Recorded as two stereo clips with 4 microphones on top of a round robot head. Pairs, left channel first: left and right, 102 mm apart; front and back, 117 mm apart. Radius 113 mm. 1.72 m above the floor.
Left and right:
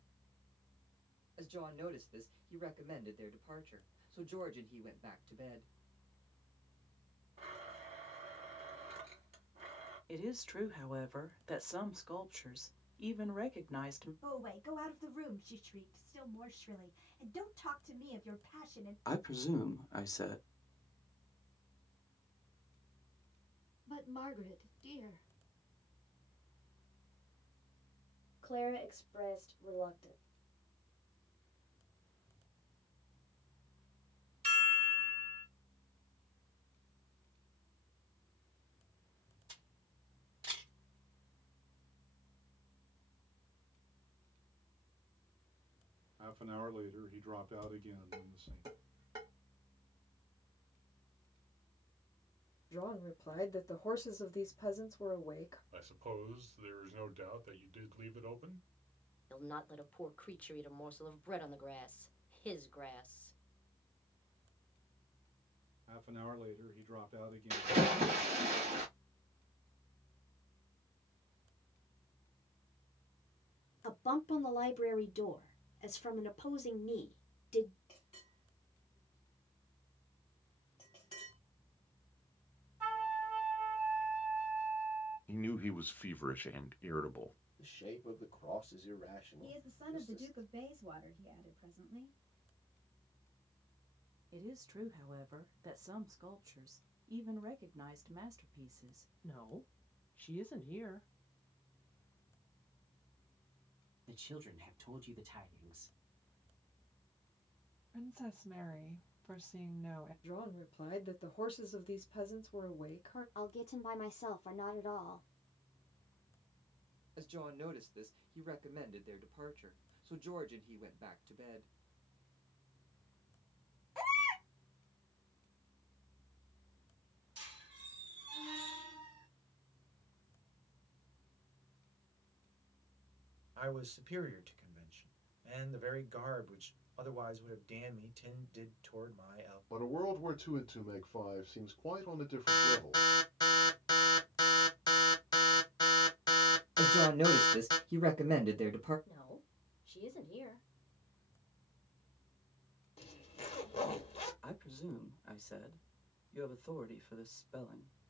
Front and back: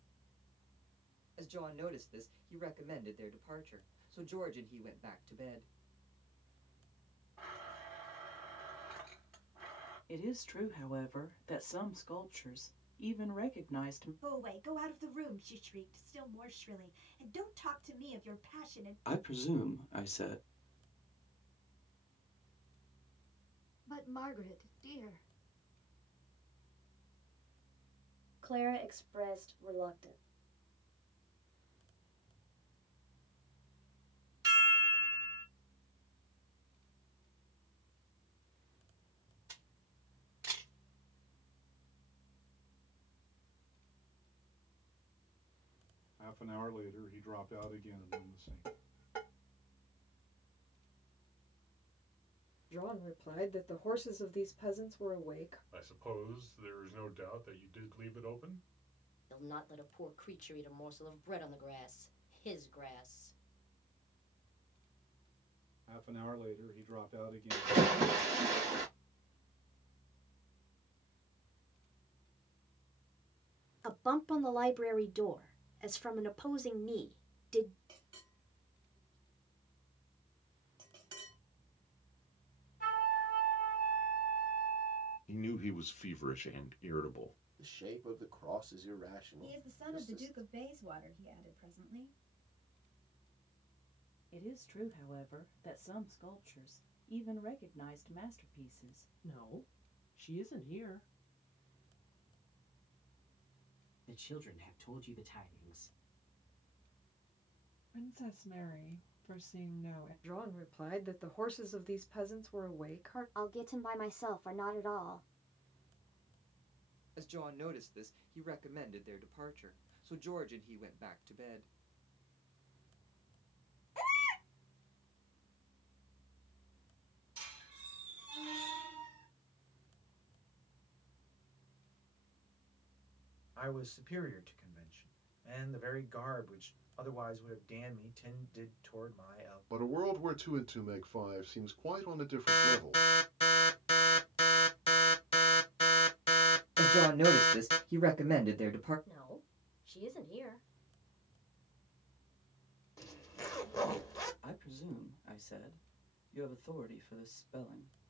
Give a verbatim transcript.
As John noticed this, he recommended their departure, so George and he went back to bed. It is true, however, that some sculptures even recognized him. Go away, go out of the room, she shrieked, still more shrilly, and don't talk to me of your passion and... I presume, I said. But Margaret, dear... Clara expressed reluctance. Half an hour later, he dropped out again in the sink. John replied that the horses of these peasants were awake. I suppose there is no doubt that you did leave it open? He'll not let a poor creature eat a morsel of bread on the grass. His grass. Half an hour later, he dropped out again. A bump on the library door, as from an opposing knee, did... He knew he was feverish and irritable. The shape of the cross is irrational. He is the son Just of the Duke of Bayswater, he added presently. It is true, however, that some sculptures even recognized masterpieces. No, she isn't here. The children have told you the tidings. Princess Mary, foreseeing no... John replied that the horses of these peasants were awake. I'll get him by myself, or not at all. As John noticed this, he recommended their departure, so George and he went back to bed. I was superior to convention, and the very garb which otherwise would have damned me tended toward my elbow. But a World War Two and two Meg five seems quite on a different level. As John noticed this, he recommended their departure. No, she isn't here. I presume, I said, you have authority for this spelling.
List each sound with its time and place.
1.4 s a woman speaking: 135° right, 0.9 m
7.4 s a blender: 85° right, 1.3 m
10.1 s a woman speaking: 5° right, 1.1 m
14.2 s a woman speaking: 165° left, 1.2 m
19.1 s a man speaking: 35° left, 0.8 m
23.9 s a woman speaking: 60° left, 1.2 m
28.4 s a woman speaking: 155° left, 0.8 m
34.4 s a chime: 110° right, 1.7 m
39.5 s a camera shutter: 105° right, 1.5 m
46.2 s a man speaking: 60° right, 0.7 m
47.6 s dishes clattering: 70° right, 1.0 m
52.7 s a woman speaking: 35° left, 0.8 m
55.7 s a man speaking: 95° right, 1.0 m
59.3 s a woman speaking: 15° left, 0.9 m
65.9 s a man speaking: 130° right, 0.9 m
67.5 s a splash: 130° right, 0.9 m
73.8 s a woman speaking: 90° left, 0.6 m
77.9 s a clink: 150° left, 1.1 m
82.8 s a flute: 15° right, 1.8 m
85.3 s a man speaking: 20° left, 0.5 m
87.6 s a man speaking: 135° left, 0.9 m
89.4 s a woman speaking: 145° right, 0.9 m
94.3 s a woman speaking: 45° right, 0.6 m
99.2 s a woman speaking: 15° left, 0.5 m
104.1 s a woman speaking: 30° right, 0.8 m
107.9 s a woman speaking: 5° right, 0.6 m
110.2 s a woman speaking: 80° left, 0.6 m
113.3 s a woman speaking: 75° left, 0.5 m
117.2 s a woman speaking: 135° right, 0.5 m
124.0 s a baby crying: 5° left, 1.5 m
127.3 s a squeak: 20° right, 1.5 m
133.6 s a man speaking: 80° right, 0.9 m
139.7 s a man speaking: 150° left, 0.7 m
142.5 s an alarm: 40° left, 1.2 m
146.8 s a woman speaking: 130° right, 0.5 m
149.1 s a woman speaking: 65° left, 0.9 m
153.0 s a zipper: 65° left, 0.8 m
154.4 s a man speaking: 10° left, 1.0 m